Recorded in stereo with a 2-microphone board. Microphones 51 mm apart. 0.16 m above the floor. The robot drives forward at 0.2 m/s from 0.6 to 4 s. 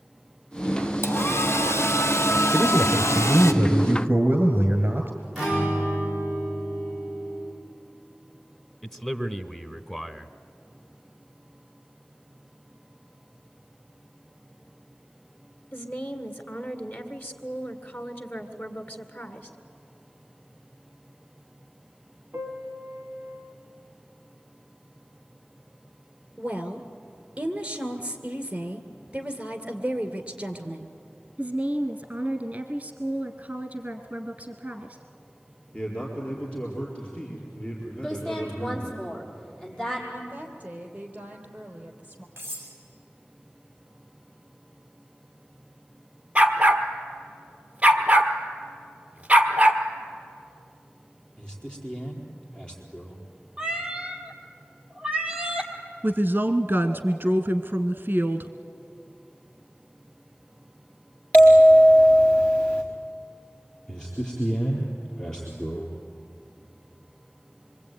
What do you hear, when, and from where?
1.0 s a hair dryer: 65° left (ahead or behind), 1.0 m; by 3.5 s 80° left, 1.0 m
2.5 s a man speaking: 45° right (ahead or behind), 1.9 m; by 5.1 s 40° right (ahead or behind), 2 m
5.3 s a guitar: centre (ahead or behind), 7.5 m
8.8 s a man speaking: 10° left (ahead or behind), 1.1 m
15.7 s a woman speaking: 40° left (ahead or behind), 2.0 m
22.3 s a piano: 55° right (ahead or behind), 2.5 m
26.4 s a woman speaking: 20° right (ahead or behind), 2.5 m
31.4 s a woman speaking: 30° right (ahead or behind), 1.4 m
35.7 s a man speaking: 25° left (ahead or behind), 4.5 m
38.0 s a woman speaking: 10° left (ahead or behind), 6 m
40.1 s a woman speaking: 30° right (ahead or behind), 3.5 m
42.4 s cutlery clinking: 45° right (ahead or behind), 7 m
46.4 s a dog barking: 25° right (ahead or behind), 1.5 m
51.4 s a man speaking: 15° left (ahead or behind), 4.5 m
53.6 s a cat meowing: 15° right (ahead or behind), 2.0 m
56.0 s a woman speaking: 45° right (ahead or behind), 1.4 m
61.3 s a bell: 30° left (ahead or behind), 4.5 m
63.9 s a man speaking: 15° left (ahead or behind), 3.5 m